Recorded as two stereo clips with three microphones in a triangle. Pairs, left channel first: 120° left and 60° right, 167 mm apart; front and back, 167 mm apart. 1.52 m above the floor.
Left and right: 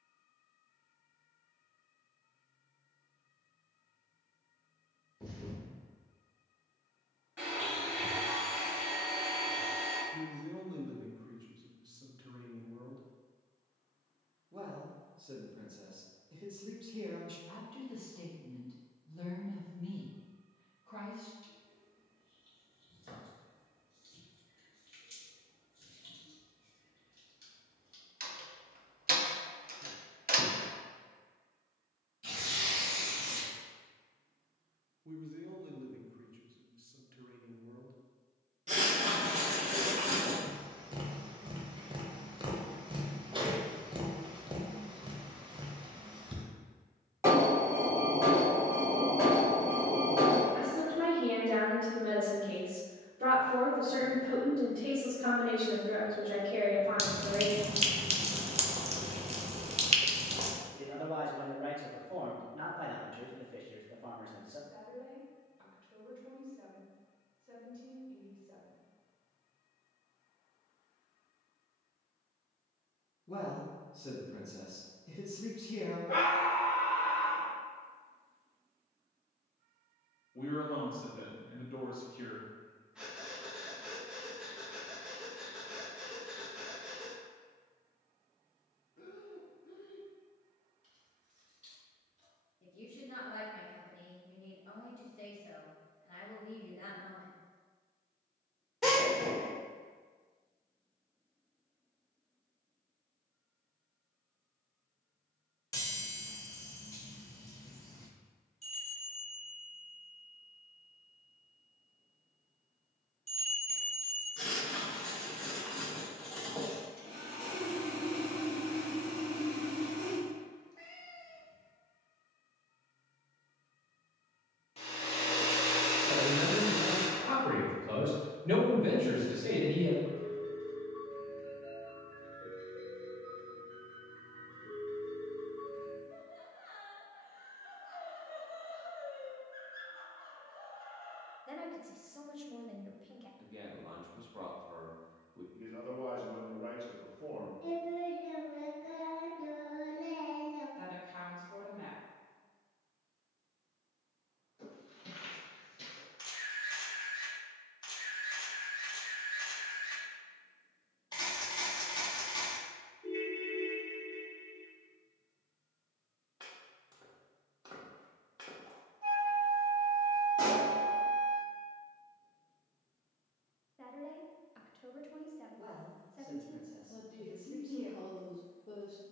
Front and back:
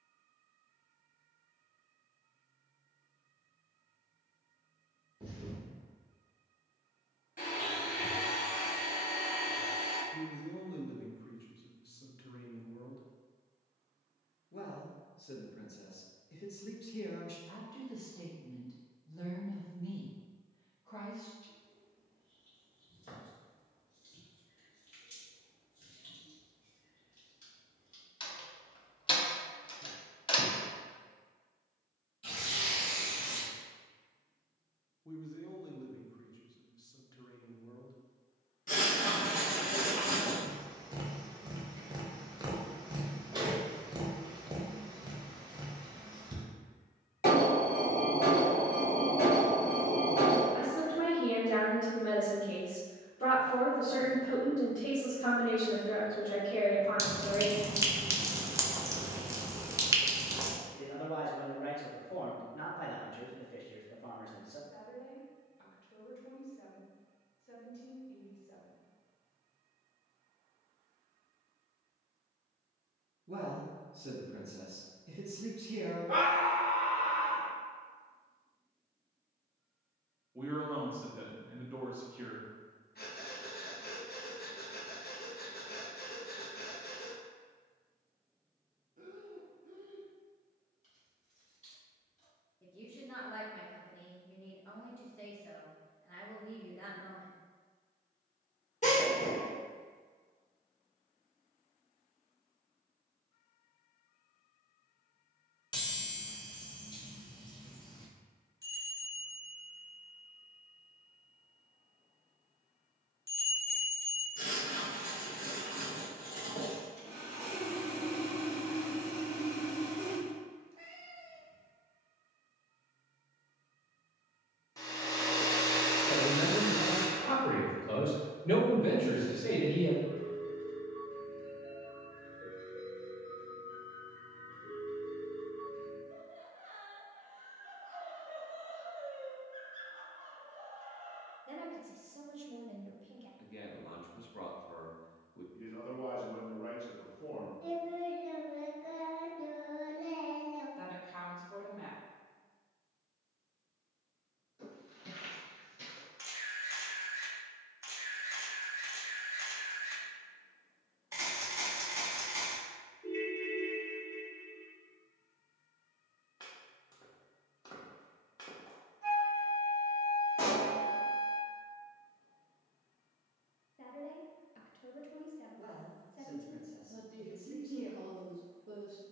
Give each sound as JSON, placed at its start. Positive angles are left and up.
{"t": 5.2, "sound": "a thud", "azimuth_deg": 160, "distance_m": 1.1}
{"t": 7.4, "sound": "a blender", "azimuth_deg": 15, "distance_m": 1.6}
{"t": 10.1, "sound": "a man speaking", "azimuth_deg": 5, "distance_m": 0.7}
{"t": 14.5, "sound": "a man speaking", "azimuth_deg": -5, "distance_m": 0.6}
{"t": 17.5, "sound": "a woman speaking", "azimuth_deg": 70, "distance_m": 1.1}
{"t": 21.4, "sound": "crushing", "azimuth_deg": -40, "distance_m": 1.5}
{"t": 28.2, "sound": "a door slam", "azimuth_deg": -55, "distance_m": 0.5}
{"t": 32.2, "sound": "tearing paper", "azimuth_deg": -50, "distance_m": 1.4}
{"t": 35.0, "sound": "a man speaking", "azimuth_deg": -60, "distance_m": 0.5}
{"t": 38.7, "sound": "writing", "azimuth_deg": -25, "distance_m": 0.9}
{"t": 40.4, "sound": "tapping", "azimuth_deg": -120, "distance_m": 0.6}
{"t": 47.2, "sound": "an alarm", "azimuth_deg": 10, "distance_m": 1.0}
{"t": 50.5, "sound": "a woman speaking", "azimuth_deg": -35, "distance_m": 0.9}
{"t": 57.0, "sound": "dripping", "azimuth_deg": -110, "distance_m": 0.5}
{"t": 60.7, "sound": "a man speaking", "azimuth_deg": -5, "distance_m": 1.2}
{"t": 64.7, "sound": "a woman speaking", "azimuth_deg": 0, "distance_m": 1.5}
{"t": 73.3, "sound": "a man speaking", "azimuth_deg": 170, "distance_m": 1.4}
{"t": 76.1, "sound": "a scream", "azimuth_deg": 140, "distance_m": 1.8}
{"t": 80.3, "sound": "a man speaking", "azimuth_deg": 100, "distance_m": 0.9}
{"t": 83.0, "sound": "breathing", "azimuth_deg": 25, "distance_m": 0.6}
{"t": 89.0, "sound": "breathing", "azimuth_deg": 145, "distance_m": 0.6}
{"t": 90.8, "sound": "keys jangling", "azimuth_deg": -30, "distance_m": 1.4}
{"t": 92.6, "sound": "a woman speaking", "azimuth_deg": 80, "distance_m": 0.8}
{"t": 98.8, "sound": "a drill", "azimuth_deg": 30, "distance_m": 1.2}
{"t": 105.7, "sound": "a chime", "azimuth_deg": 55, "distance_m": 0.6}
{"t": 108.6, "sound": "a bell", "azimuth_deg": 170, "distance_m": 1.2}
{"t": 114.4, "sound": "writing", "azimuth_deg": 35, "distance_m": 0.9}
{"t": 117.0, "sound": "sawing", "azimuth_deg": -45, "distance_m": 1.7}
{"t": 120.5, "sound": "a cat meowing", "azimuth_deg": 170, "distance_m": 0.8}
{"t": 124.8, "sound": "a hair dryer", "azimuth_deg": 70, "distance_m": 0.7}
{"t": 126.1, "sound": "a man speaking", "azimuth_deg": -25, "distance_m": 1.9}
{"t": 130.1, "sound": "a piano", "azimuth_deg": 15, "distance_m": 1.5}
{"t": 136.1, "sound": "laughter", "azimuth_deg": 140, "distance_m": 0.8}
{"t": 141.5, "sound": "a woman speaking", "azimuth_deg": -145, "distance_m": 0.7}
{"t": 143.4, "sound": "a man speaking", "azimuth_deg": 5, "distance_m": 0.7}
{"t": 145.5, "sound": "a man speaking", "azimuth_deg": -45, "distance_m": 1.9}
{"t": 147.6, "sound": "singing", "azimuth_deg": 115, "distance_m": 1.3}
{"t": 150.8, "sound": "a woman speaking", "azimuth_deg": 90, "distance_m": 1.2}
{"t": 154.6, "sound": "footsteps", "azimuth_deg": 145, "distance_m": 1.7}
{"t": 156.2, "sound": "a camera shutter", "azimuth_deg": 130, "distance_m": 0.7}
{"t": 163.0, "sound": "a ringtone", "azimuth_deg": 65, "distance_m": 0.6}
{"t": 166.4, "sound": "chopping", "azimuth_deg": -30, "distance_m": 0.9}
{"t": 169.0, "sound": "a flute", "azimuth_deg": 0, "distance_m": 1.2}
{"t": 170.4, "sound": "a pop", "azimuth_deg": 70, "distance_m": 1.2}
{"t": 173.8, "sound": "a woman speaking", "azimuth_deg": 35, "distance_m": 0.7}
{"t": 175.6, "sound": "a man speaking", "azimuth_deg": -5, "distance_m": 1.1}
{"t": 176.9, "sound": "a woman speaking", "azimuth_deg": 175, "distance_m": 0.6}